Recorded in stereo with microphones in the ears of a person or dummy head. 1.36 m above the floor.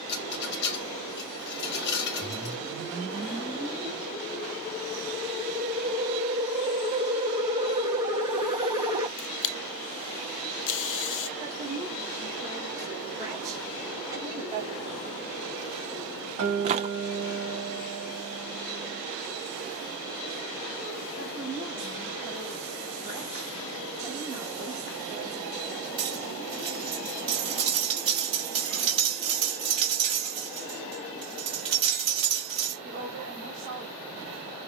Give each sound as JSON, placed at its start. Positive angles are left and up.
{"t": 0.1, "sound": "a rattle", "side_deg": 55, "distance_m": 1.0}
{"t": 2.2, "sound": "a whoosh", "side_deg": -15, "distance_m": 0.9}
{"t": 9.2, "sound": "a camera shutter", "side_deg": 60, "distance_m": 0.7}
{"t": 11.4, "sound": "a woman speaking", "side_deg": -20, "distance_m": 3.5}
{"t": 14.5, "sound": "a drawer", "side_deg": -35, "distance_m": 0.6}
{"t": 16.4, "sound": "a guitar", "side_deg": -55, "distance_m": 1.5}
{"t": 21.2, "sound": "a woman speaking", "side_deg": -20, "distance_m": 3.0}
{"t": 26.0, "sound": "cutlery clinking", "side_deg": -30, "distance_m": 3.0}
{"t": 32.8, "sound": "a woman speaking", "side_deg": -45, "distance_m": 2.0}